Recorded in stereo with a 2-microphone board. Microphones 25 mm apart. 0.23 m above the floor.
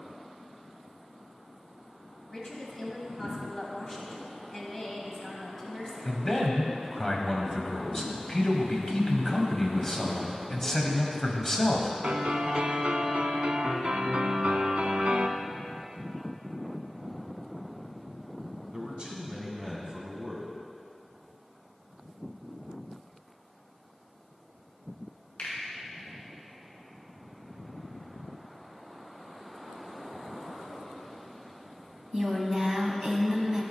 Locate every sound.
2.3 s a woman speaking: 20° left (ahead or behind), 1.8 m
6.0 s a man speaking: 20° left (ahead or behind), 1.1 m
12.0 s a piano: 60° right (ahead or behind), 0.6 m
18.7 s a man speaking: 40° right (ahead or behind), 1.6 m
25.4 s a finger snap: 65° left (ahead or behind), 2.5 m
32.1 s a woman speaking: 35° right (ahead or behind), 1.2 m